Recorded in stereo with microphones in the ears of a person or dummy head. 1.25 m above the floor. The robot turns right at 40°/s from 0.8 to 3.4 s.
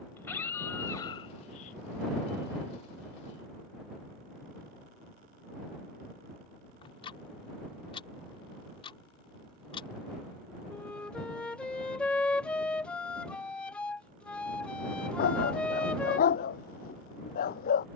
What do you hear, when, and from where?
0.2 s a scream: 15° left; by 1.8 s 50° left
6.8 s ticking: 35° left (ahead or behind)
10.7 s a flute: 5° left (ahead or behind)
15.2 s a dog barking: 55° left (ahead or behind)